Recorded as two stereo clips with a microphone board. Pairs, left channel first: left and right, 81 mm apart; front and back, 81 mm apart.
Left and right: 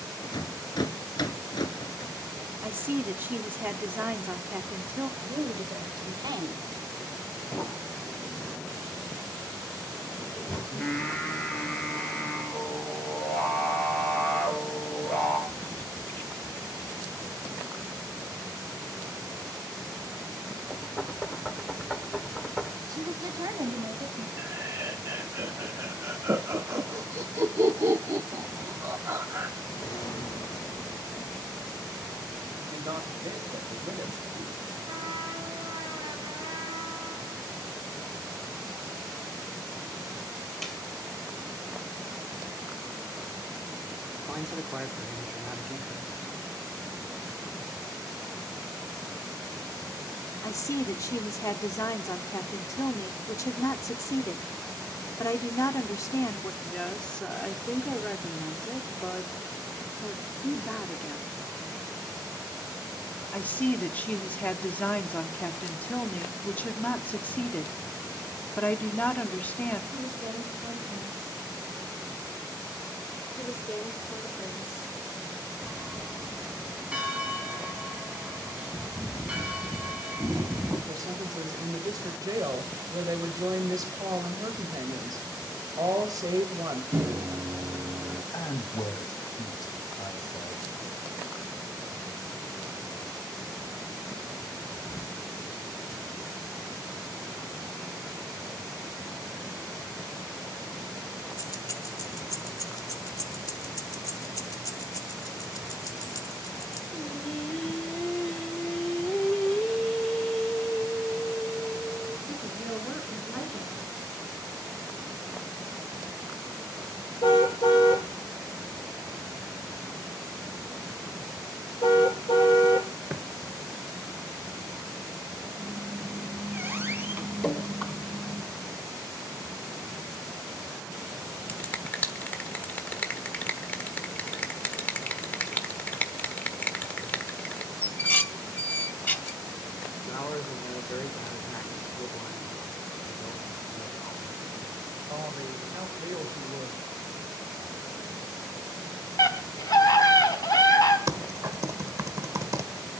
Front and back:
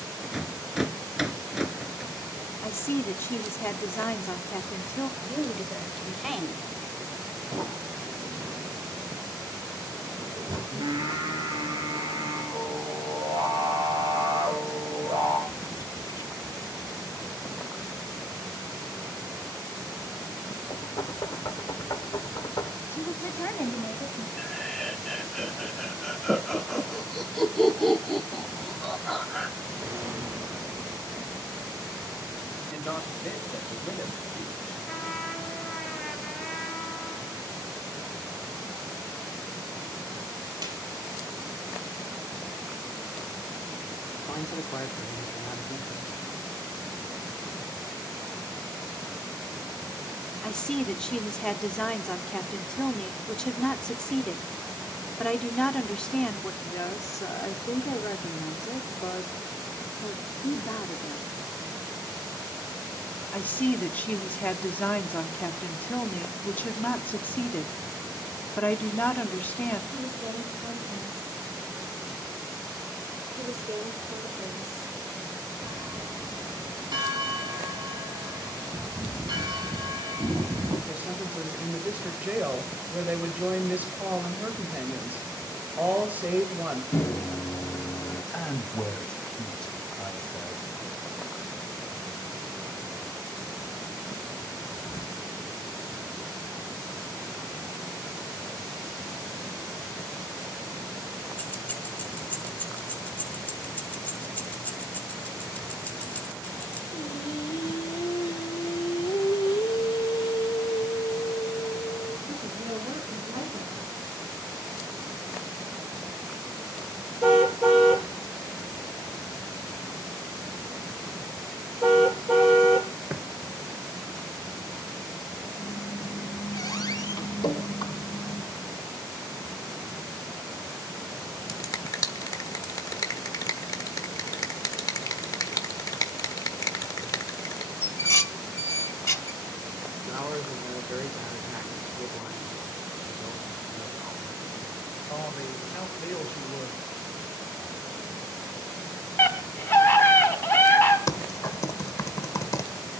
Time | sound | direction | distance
0.2 | a rattle | 95° left | 1.1 m
2.6 | a woman speaking | 40° right | 1.1 m
5.2 | a woman speaking | 90° right | 1.9 m
7.5 | a sliding door | 155° left | 5 m
10.7 | singing | 165° left | 8 m
15.5 | writing | 30° left | 3.5 m
20.7 | knocking | 5° left | 1.5 m
22.9 | a woman speaking | 60° right | 3 m
24.4 | laughter | 85° right | 0.7 m
29.7 | a whoosh | 120° left | 5.5 m
32.6 | a man speaking | 80° right | 3.5 m
34.9 | a trumpet | 90° right | 3 m
40.6 | a snare drum | 175° left | 3 m
44.3 | a man speaking | 10° right | 1.5 m
50.4 | a woman speaking | 75° left | 1.1 m
56.6 | a woman speaking | 15° left | 1.2 m
63.3 | a woman speaking | 45° left | 1.2 m
69.9 | a woman speaking | 130° right | 5.5 m
73.4 | a woman speaking | 145° left | 1.4 m
75.6 | a bell | 165° right | 4 m
80.9 | a woman speaking | 115° right | 3 m
86.9 | a microwave | 45° right | 0.5 m
88.3 | a man speaking | 75° left | 3 m
94.8 | whispering | 35° left | 3.5 m
101.4 | keys jangling | 65° left | 1.4 m
106.9 | singing | 15° left | 4.5 m
112.3 | a woman speaking | 175° left | 6 m
117.2 | a car horn | 105° left | 5.5 m
123.1 | footsteps | 145° right | 0.5 m
125.6 | a squeak | 30° right | 1.4 m
127.4 | dripping | 15° left | 4.5 m
131.5 | a finger snap | 25° left | 1.3 m
137.8 | dishes clattering | 35° left | 0.7 m
140.1 | a man speaking | 130° left | 2.5 m
145.1 | a man speaking | 60° right | 3.5 m
149.2 | a scream | 60° left | 4 m
151.1 | typing on a keyboard | 45° right | 1.0 m